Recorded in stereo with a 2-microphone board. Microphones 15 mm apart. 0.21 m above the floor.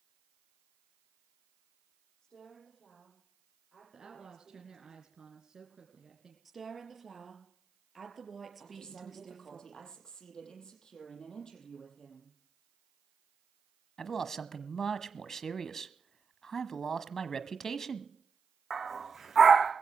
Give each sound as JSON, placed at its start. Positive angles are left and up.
{"t": 2.2, "sound": "a woman speaking", "side_deg": 45, "distance_m": 9.0}
{"t": 3.9, "sound": "a woman speaking", "side_deg": -40, "distance_m": 3.0}
{"t": 6.5, "sound": "a woman speaking", "side_deg": -10, "distance_m": 4.5}
{"t": 8.6, "sound": "a woman speaking", "side_deg": 45, "distance_m": 5.5}
{"t": 14.0, "sound": "a man speaking", "side_deg": 30, "distance_m": 1.1}
{"t": 18.7, "sound": "a dog barking", "side_deg": 0, "distance_m": 3.5}